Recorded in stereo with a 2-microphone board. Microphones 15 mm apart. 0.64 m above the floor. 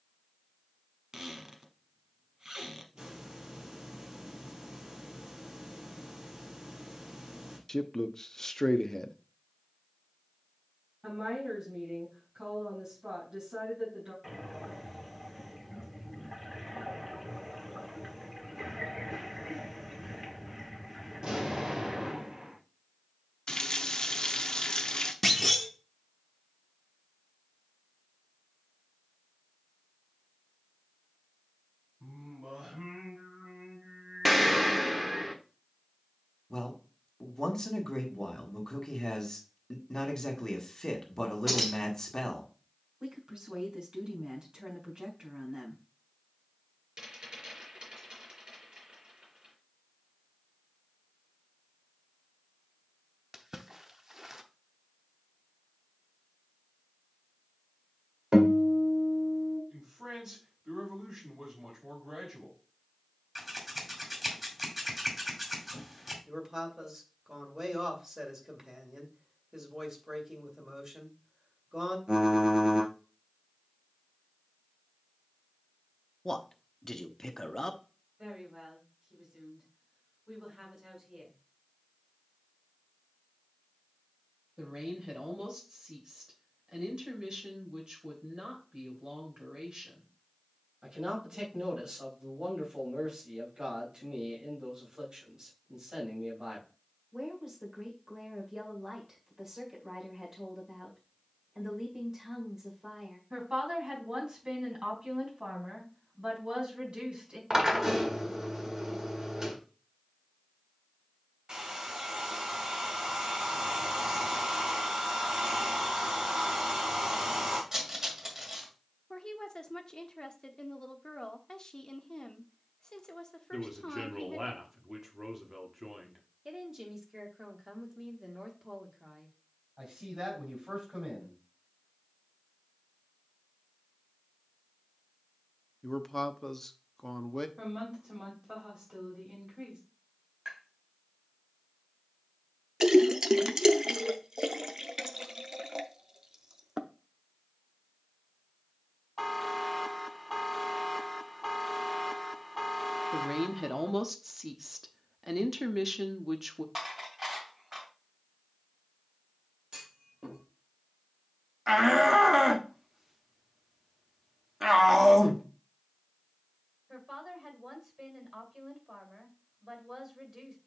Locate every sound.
1.1 s a squeak: 50° right (ahead or behind), 1.3 m
2.9 s a hiss: 70° right (ahead or behind), 3 m
7.7 s a man speaking: 25° left (ahead or behind), 0.7 m
11.0 s a woman speaking: 40° right (ahead or behind), 4 m
14.2 s breathing: 30° right (ahead or behind), 2.5 m
21.1 s an explosion: 65° right (ahead or behind), 3.5 m
23.5 s a running tap: 65° left (ahead or behind), 0.8 m
25.2 s a clunk: 10° left (ahead or behind), 1.0 m
32.0 s singing: 85° right, 2.5 m
34.2 s an explosion: 15° right (ahead or behind), 1.2 m
36.5 s a man speaking: 40° left (ahead or behind), 1.8 m
41.5 s keys jangling: 10° right (ahead or behind), 2 m
43.0 s a woman speaking: 70° right (ahead or behind), 3.5 m
47.0 s a rattle: 75° right (ahead or behind), 5 m
53.3 s a splash: 40° right (ahead or behind), 0.7 m
58.3 s a guitar: 75° right (ahead or behind), 1.9 m
59.7 s a man speaking: 50° right (ahead or behind), 3.5 m
63.4 s scissors: 10° right (ahead or behind), 2 m
66.3 s a man speaking: 35° right (ahead or behind), 2 m
72.1 s typing on a keyboard: 60° right (ahead or behind), 2 m
76.2 s a man speaking: 30° left (ahead or behind), 0.7 m
78.2 s a woman speaking: 40° right (ahead or behind), 3 m
84.6 s a woman speaking: 70° right (ahead or behind), 3.5 m
90.8 s a man speaking: 55° right (ahead or behind), 3.5 m
97.1 s a woman speaking: 30° right (ahead or behind), 1.8 m
103.3 s a woman speaking: 75° right (ahead or behind), 4 m
107.5 s a drill: 35° right (ahead or behind), 1.6 m
111.5 s a hair dryer: 70° right (ahead or behind), 2 m
117.7 s cutlery clinking: 30° right (ahead or behind), 1.7 m
119.1 s a woman speaking: 55° left (ahead or behind), 1.1 m
123.5 s a man speaking: 25° right (ahead or behind), 1.6 m
126.5 s a woman speaking: 35° right (ahead or behind), 1.6 m
129.8 s a man speaking: 75° right (ahead or behind), 3.5 m
135.8 s a man speaking: 20° left (ahead or behind), 0.6 m
137.6 s a woman speaking: 70° right (ahead or behind), 3 m
140.4 s tapping: 60° right (ahead or behind), 3 m
142.8 s a splash: 55° right (ahead or behind), 0.5 m
149.2 s a buzzer: centre (ahead or behind), 0.5 m
153.1 s a woman speaking: 20° right (ahead or behind), 0.7 m
156.8 s dishes clattering: 30° right (ahead or behind), 2 m
159.7 s a clunk: 65° right (ahead or behind), 3 m
161.7 s a shout: 25° right (ahead or behind), 1.1 m
166.9 s a woman speaking: 30° right (ahead or behind), 3 m